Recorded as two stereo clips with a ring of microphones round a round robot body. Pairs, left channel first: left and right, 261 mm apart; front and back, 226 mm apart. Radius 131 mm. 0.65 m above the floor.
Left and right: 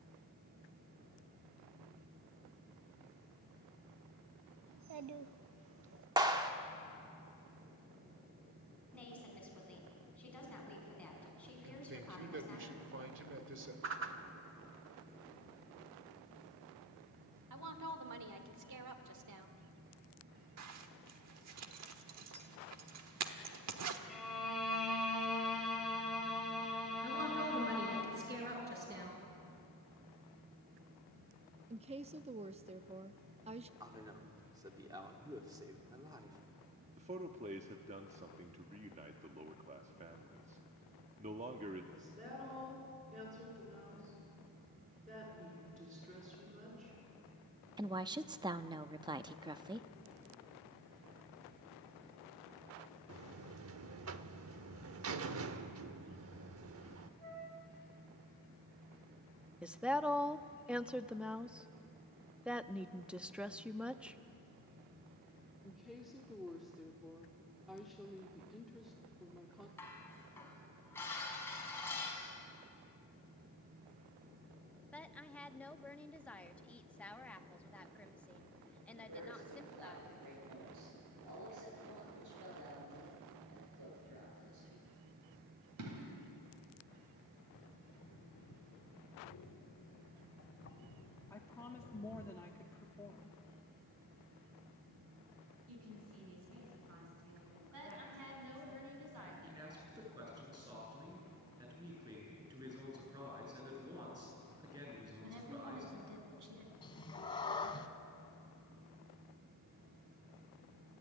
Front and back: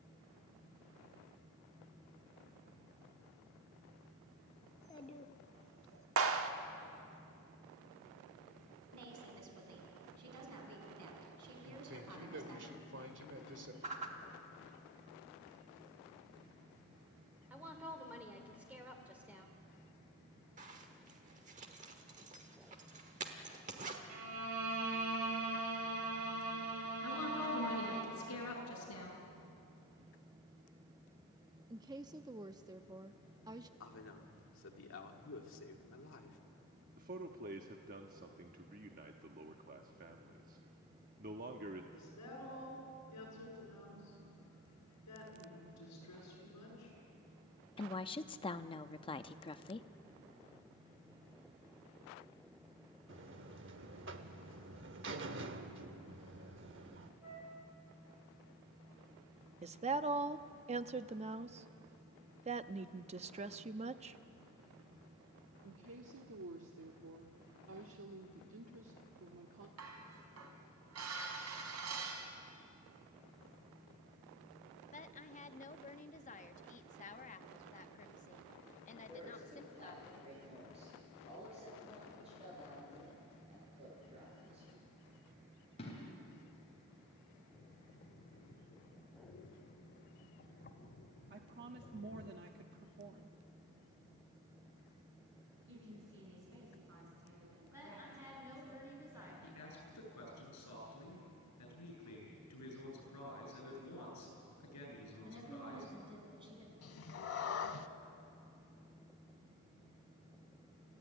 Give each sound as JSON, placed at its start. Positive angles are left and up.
{"t": 4.7, "sound": "a child speaking", "azimuth_deg": -95, "distance_m": 0.6}
{"t": 6.2, "sound": "a clap", "azimuth_deg": -165, "distance_m": 1.4}
{"t": 8.9, "sound": "a woman speaking", "azimuth_deg": 175, "distance_m": 5.5}
{"t": 11.6, "sound": "a man speaking", "azimuth_deg": -135, "distance_m": 2.5}
{"t": 13.8, "sound": "a whoosh", "azimuth_deg": -120, "distance_m": 1.4}
{"t": 17.5, "sound": "a woman speaking", "azimuth_deg": -95, "distance_m": 2.5}
{"t": 20.6, "sound": "a zipper", "azimuth_deg": -120, "distance_m": 1.3}
{"t": 24.1, "sound": "a violin", "azimuth_deg": 180, "distance_m": 4.0}
{"t": 27.0, "sound": "a woman speaking", "azimuth_deg": -35, "distance_m": 6.5}
{"t": 31.7, "sound": "a woman speaking", "azimuth_deg": -125, "distance_m": 0.6}
{"t": 33.8, "sound": "a man speaking", "azimuth_deg": -15, "distance_m": 2.0}
{"t": 37.0, "sound": "a man speaking", "azimuth_deg": -145, "distance_m": 1.0}
{"t": 41.9, "sound": "a woman speaking", "azimuth_deg": -25, "distance_m": 8.5}
{"t": 47.8, "sound": "a woman speaking", "azimuth_deg": -40, "distance_m": 0.6}
{"t": 53.1, "sound": "a buzzer", "azimuth_deg": -130, "distance_m": 0.9}
{"t": 57.2, "sound": "a flute", "azimuth_deg": -100, "distance_m": 9.0}
{"t": 59.6, "sound": "a woman speaking", "azimuth_deg": -170, "distance_m": 0.6}
{"t": 65.6, "sound": "a woman speaking", "azimuth_deg": 180, "distance_m": 1.4}
{"t": 69.8, "sound": "dishes clattering", "azimuth_deg": 170, "distance_m": 4.0}
{"t": 74.9, "sound": "a woman speaking", "azimuth_deg": 10, "distance_m": 0.9}
{"t": 79.0, "sound": "a man speaking", "azimuth_deg": -110, "distance_m": 9.5}
{"t": 85.8, "sound": "an explosion", "azimuth_deg": -70, "distance_m": 4.0}
{"t": 87.5, "sound": "breathing", "azimuth_deg": 45, "distance_m": 1.5}
{"t": 91.3, "sound": "a woman speaking", "azimuth_deg": 165, "distance_m": 1.1}
{"t": 95.7, "sound": "a woman speaking", "azimuth_deg": -130, "distance_m": 8.5}
{"t": 97.7, "sound": "a woman speaking", "azimuth_deg": -100, "distance_m": 7.0}
{"t": 99.4, "sound": "a man speaking", "azimuth_deg": -15, "distance_m": 8.5}
{"t": 105.2, "sound": "a woman speaking", "azimuth_deg": -110, "distance_m": 5.0}
{"t": 106.8, "sound": "a cat meowing", "azimuth_deg": 15, "distance_m": 1.2}